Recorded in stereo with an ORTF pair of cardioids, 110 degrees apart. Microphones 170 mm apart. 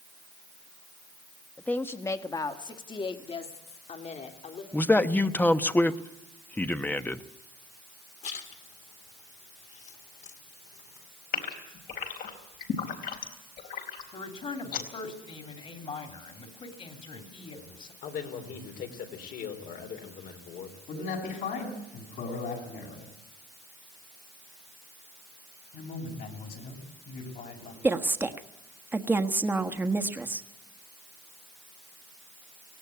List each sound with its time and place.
1.6 s a woman speaking: 5° left, 1.5 m; by 4.6 s 45° left, 3 m
4.7 s a man speaking: 10° left, 1.1 m
8.2 s a splash: 45° left, 3 m
11.3 s a gasp: 65° left, 4 m
14.1 s a woman speaking: 40° left, 3 m
18.0 s a man speaking: 70° left, 4 m
20.9 s a man speaking: 70° left, 7 m
25.7 s a woman speaking: 65° left, 6 m
27.8 s a woman speaking: 10° right, 1.4 m